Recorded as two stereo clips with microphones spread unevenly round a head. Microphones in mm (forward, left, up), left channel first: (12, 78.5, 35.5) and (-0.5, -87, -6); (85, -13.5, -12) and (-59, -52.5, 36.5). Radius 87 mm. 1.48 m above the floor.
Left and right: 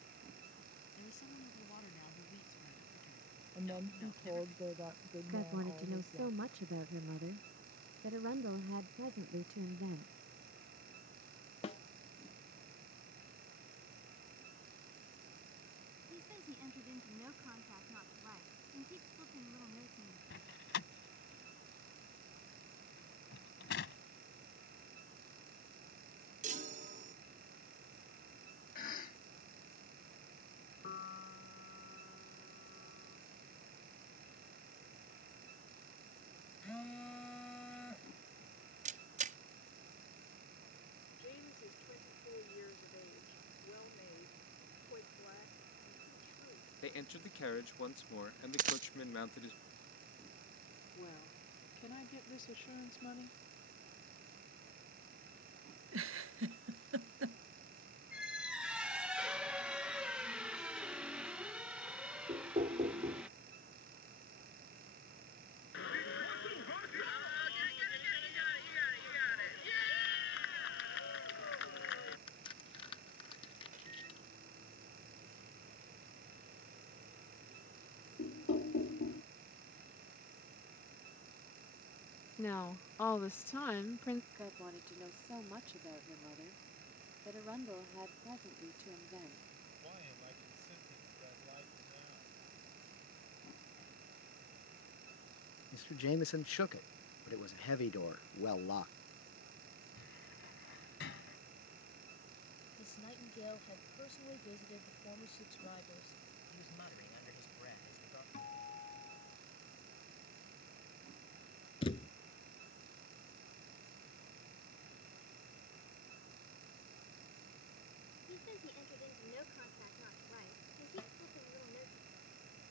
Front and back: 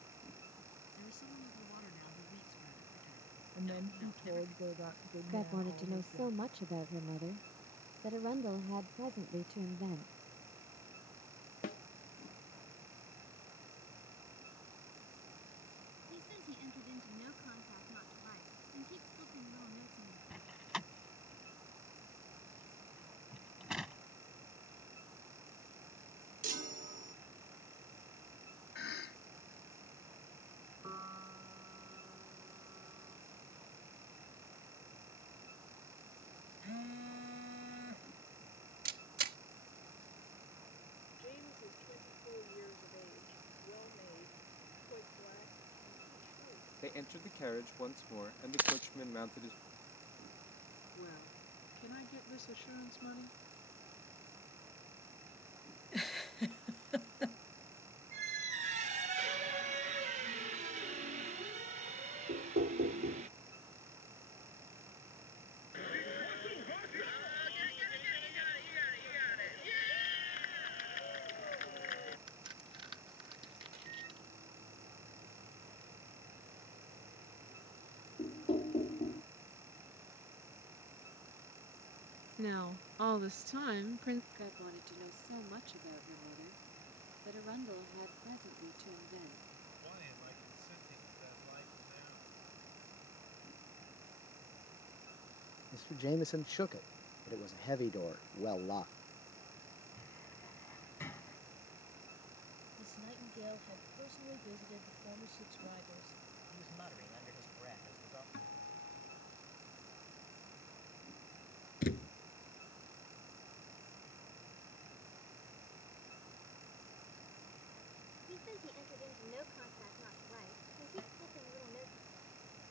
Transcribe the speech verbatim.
There is someone over the water now who weeps for her to quicken her. And no, then he no, told her that good Greg wanted to know so much about her mother that Arundel had presently to invent. He says he entered into no contract not to write, and keeps flipping little notes in his book. James is twenty-four years of age, well-made, quite black, and quite shrewd. They entered the carriage once more, and the coachman mounted his... Well, can I get this assurance money? Now, all this time, Prince Greg wanted to know so much about her mother that Arundel had presently to invent. Why am I consenting to that life now? Mister Jameson shook it, but it was a heavy door, well locked. Miss Nightingale had personally visited the former subscribers. He was muttering under his breath as the doctor... He says he entered into no contract not to write, and keeps flipping little notes.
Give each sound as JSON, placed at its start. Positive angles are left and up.
{"t": 1.0, "sound": "a woman speaking", "azimuth_deg": 40}
{"t": 3.5, "sound": "a woman speaking", "azimuth_deg": -165}
{"t": 5.3, "sound": "a woman speaking", "azimuth_deg": -115}
{"t": 11.6, "sound": "a snare drum", "azimuth_deg": 65}
{"t": 16.1, "sound": "a woman speaking", "azimuth_deg": -175}
{"t": 20.3, "sound": "a door slam", "azimuth_deg": 110}
{"t": 26.4, "sound": "a chime", "azimuth_deg": -145}
{"t": 28.8, "sound": "a cough", "azimuth_deg": 45}
{"t": 30.8, "sound": "a piano", "azimuth_deg": 120}
{"t": 36.6, "sound": "a phone buzzing", "azimuth_deg": 165}
{"t": 38.9, "sound": "a camera shutter", "azimuth_deg": -145}
{"t": 41.2, "sound": "a woman speaking", "azimuth_deg": 70}
{"t": 46.8, "sound": "a man speaking", "azimuth_deg": 95}
{"t": 48.5, "sound": "a dropped coin", "azimuth_deg": -130}
{"t": 51.0, "sound": "a woman speaking", "azimuth_deg": 40}
{"t": 55.9, "sound": "a giggle", "azimuth_deg": -85}
{"t": 58.1, "sound": "a squeak", "azimuth_deg": 170}
{"t": 62.3, "sound": "knocking", "azimuth_deg": -155}
{"t": 65.7, "sound": "a shout", "azimuth_deg": 65}
{"t": 72.3, "sound": "a crack", "azimuth_deg": 140}
{"t": 73.7, "sound": "a microwave", "azimuth_deg": -145}
{"t": 78.2, "sound": "knocking", "azimuth_deg": 80}
{"t": 82.4, "sound": "a woman speaking", "azimuth_deg": 165}
{"t": 84.3, "sound": "a woman speaking", "azimuth_deg": -175}
{"t": 89.8, "sound": "a man speaking", "azimuth_deg": -150}
{"t": 95.7, "sound": "a man speaking", "azimuth_deg": 85}
{"t": 100.0, "sound": "a cupboard door", "azimuth_deg": 100}
{"t": 102.8, "sound": "a woman speaking", "azimuth_deg": 145}
{"t": 106.5, "sound": "a man speaking", "azimuth_deg": 110}
{"t": 108.3, "sound": "a guitar", "azimuth_deg": 40}
{"t": 111.8, "sound": "a thud", "azimuth_deg": 55}
{"t": 118.3, "sound": "a woman speaking", "azimuth_deg": 110}
{"t": 121.0, "sound": "a snare drum", "azimuth_deg": 145}